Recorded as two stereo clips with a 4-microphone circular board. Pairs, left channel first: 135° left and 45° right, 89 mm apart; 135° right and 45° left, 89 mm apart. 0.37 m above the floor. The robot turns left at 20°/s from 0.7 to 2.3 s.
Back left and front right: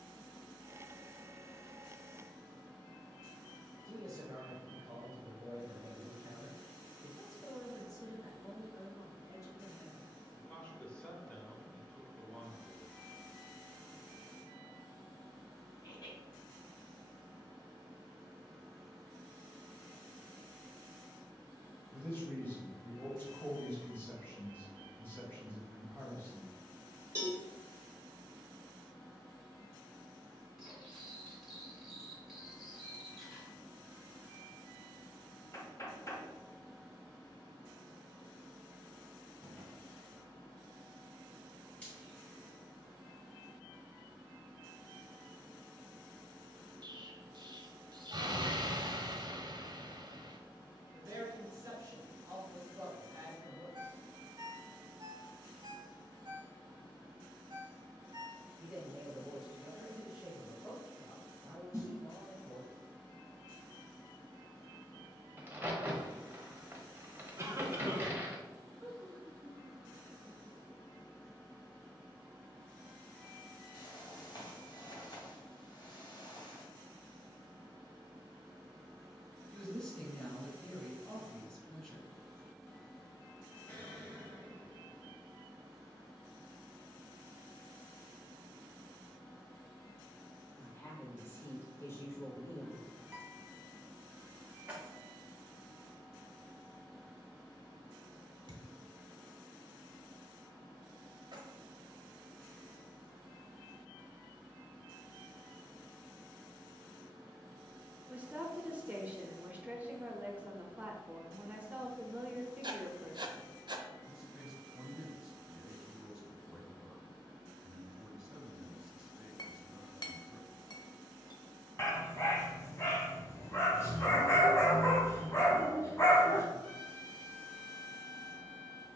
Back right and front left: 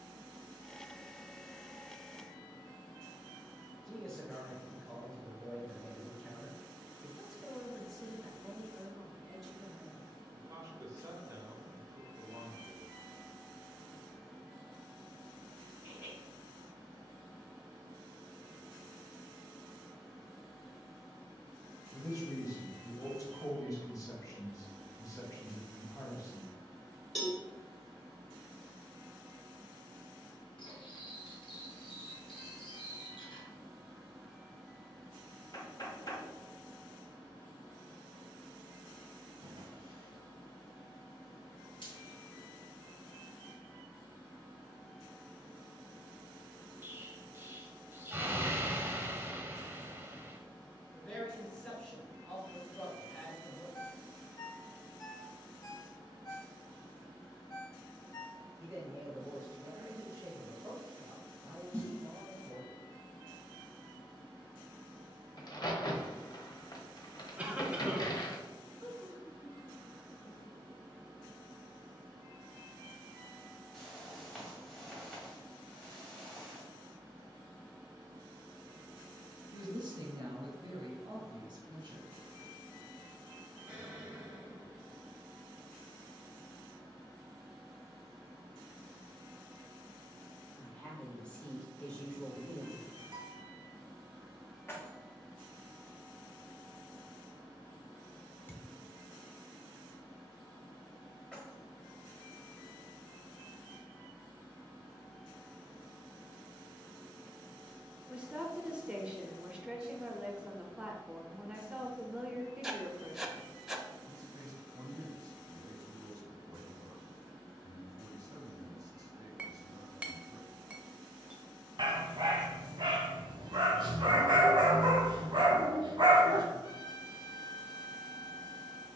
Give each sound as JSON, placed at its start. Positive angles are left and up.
{"t": 3.8, "sound": "a man speaking", "azimuth_deg": -60, "distance_m": 1.8}
{"t": 7.2, "sound": "a woman speaking", "azimuth_deg": 135, "distance_m": 1.5}
{"t": 10.3, "sound": "a man speaking", "azimuth_deg": 70, "distance_m": 0.9}
{"t": 15.8, "sound": "laughter", "azimuth_deg": 105, "distance_m": 1.8}
{"t": 21.9, "sound": "a man speaking", "azimuth_deg": -165, "distance_m": 1.9}
{"t": 27.1, "sound": "a cowbell", "azimuth_deg": -45, "distance_m": 1.2}
{"t": 30.6, "sound": "cutlery clinking", "azimuth_deg": -135, "distance_m": 1.8}
{"t": 35.5, "sound": "knocking", "azimuth_deg": -175, "distance_m": 1.1}
{"t": 39.4, "sound": "a drawer", "azimuth_deg": 70, "distance_m": 1.5}
{"t": 41.8, "sound": "frying", "azimuth_deg": -150, "distance_m": 1.9}
{"t": 46.8, "sound": "an explosion", "azimuth_deg": -20, "distance_m": 0.7}
{"t": 51.0, "sound": "a man speaking", "azimuth_deg": -65, "distance_m": 1.9}
{"t": 53.7, "sound": "a ringtone", "azimuth_deg": -90, "distance_m": 1.2}
{"t": 58.6, "sound": "a man speaking", "azimuth_deg": 45, "distance_m": 1.4}
{"t": 61.7, "sound": "a snare drum", "azimuth_deg": 170, "distance_m": 2.0}
{"t": 65.4, "sound": "a crack", "azimuth_deg": -105, "distance_m": 0.9}
{"t": 67.4, "sound": "a cough", "azimuth_deg": -20, "distance_m": 1.1}
{"t": 68.8, "sound": "laughter", "azimuth_deg": -165, "distance_m": 1.9}
{"t": 73.7, "sound": "a whoosh", "azimuth_deg": 135, "distance_m": 2.0}
{"t": 79.5, "sound": "a woman speaking", "azimuth_deg": 55, "distance_m": 1.7}
{"t": 83.7, "sound": "an explosion", "azimuth_deg": 105, "distance_m": 1.2}
{"t": 90.6, "sound": "a woman speaking", "azimuth_deg": 155, "distance_m": 1.5}
{"t": 93.1, "sound": "a guitar", "azimuth_deg": 35, "distance_m": 0.9}
{"t": 94.7, "sound": "keys jangling", "azimuth_deg": -105, "distance_m": 0.9}
{"t": 98.5, "sound": "a thud", "azimuth_deg": -70, "distance_m": 0.9}
{"t": 101.3, "sound": "keys jangling", "azimuth_deg": -60, "distance_m": 0.9}
{"t": 108.1, "sound": "a woman speaking", "azimuth_deg": -10, "distance_m": 0.8}
{"t": 112.6, "sound": "writing", "azimuth_deg": -40, "distance_m": 0.5}
{"t": 114.1, "sound": "a man speaking", "azimuth_deg": 30, "distance_m": 1.2}
{"t": 119.4, "sound": "a clink", "azimuth_deg": 120, "distance_m": 0.6}
{"t": 121.8, "sound": "a dog barking", "azimuth_deg": 80, "distance_m": 0.8}
{"t": 126.6, "sound": "a trumpet", "azimuth_deg": -155, "distance_m": 0.8}